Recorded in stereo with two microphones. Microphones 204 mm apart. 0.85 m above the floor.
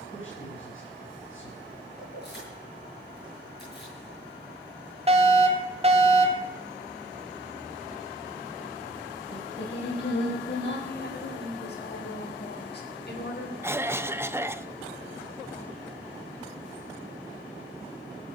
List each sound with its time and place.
0.1 s a man speaking: 70° left (ahead or behind), 8 m
2.0 s keys jangling: 55° left (ahead or behind), 8.5 m
5.1 s a fire alarm: 30° right (ahead or behind), 1.9 m
9.3 s singing: 60° left (ahead or behind), 8.5 m
10.9 s a woman speaking: 55° left (ahead or behind), 4 m
13.6 s a cough: 10° right (ahead or behind), 0.6 m